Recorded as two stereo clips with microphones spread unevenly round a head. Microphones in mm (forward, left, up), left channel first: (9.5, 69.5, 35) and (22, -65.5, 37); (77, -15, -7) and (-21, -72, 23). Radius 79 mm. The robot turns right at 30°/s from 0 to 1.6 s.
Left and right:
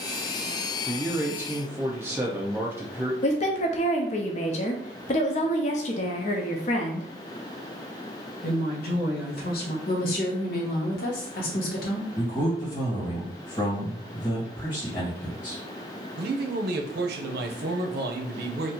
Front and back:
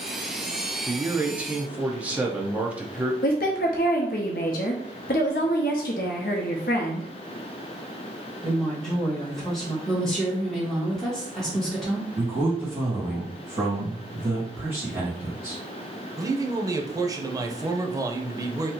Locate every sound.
0.9 s a man speaking: 165° right, 0.6 m; by 3.1 s 140° right, 0.6 m
3.2 s a woman speaking: 55° left, 0.6 m
8.4 s a woman speaking: 115° left, 0.8 m
9.9 s a woman speaking: 125° left, 1.2 m
12.2 s a man speaking: 165° left, 1.8 m
16.2 s a man speaking: 90° right, 0.7 m